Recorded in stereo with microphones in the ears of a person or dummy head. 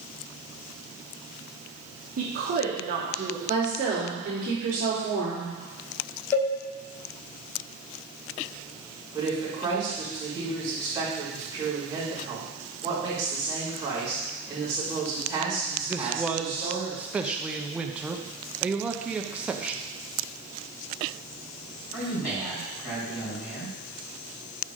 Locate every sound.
2.2 s a woman speaking: 50° right (ahead or behind), 1.5 m
3.5 s a woman speaking: 35° right (ahead or behind), 3.5 m
6.3 s a cowbell: 10° left (ahead or behind), 1.0 m
9.1 s a woman speaking: 15° right (ahead or behind), 4.5 m
15.9 s a man speaking: 10° right (ahead or behind), 0.6 m
21.9 s a man speaking: 60° left (ahead or behind), 4.5 m